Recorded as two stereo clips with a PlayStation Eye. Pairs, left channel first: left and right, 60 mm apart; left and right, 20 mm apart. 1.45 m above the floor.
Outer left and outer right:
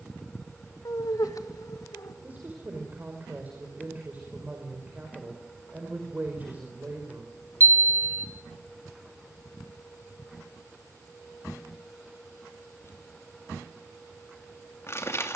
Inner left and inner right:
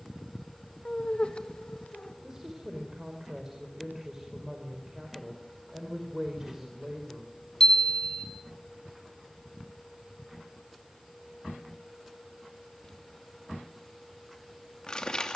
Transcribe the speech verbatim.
This is put in contrast with interest for money and capital and with wages and labor.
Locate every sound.
0.8 s laughter: 70° left (ahead or behind), 2.5 m
2.2 s a woman speaking: 30° right (ahead or behind), 5 m
7.6 s a chime: 35° left (ahead or behind), 1.7 m
12.8 s crumpling: 45° left (ahead or behind), 2.5 m